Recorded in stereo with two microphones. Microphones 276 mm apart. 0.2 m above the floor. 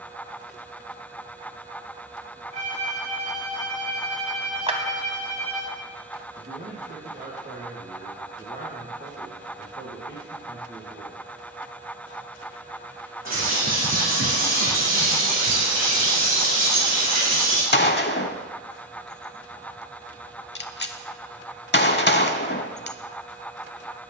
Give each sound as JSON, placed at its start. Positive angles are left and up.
{"t": 2.5, "sound": "a violin", "side_deg": -25, "distance_m": 4.5}
{"t": 4.7, "sound": "a clap", "side_deg": -25, "distance_m": 0.9}
{"t": 6.4, "sound": "a man speaking", "side_deg": -40, "distance_m": 3.5}
{"t": 13.2, "sound": "a bird", "side_deg": -85, "distance_m": 3.5}
{"t": 17.7, "sound": "a gunshot", "side_deg": 45, "distance_m": 0.6}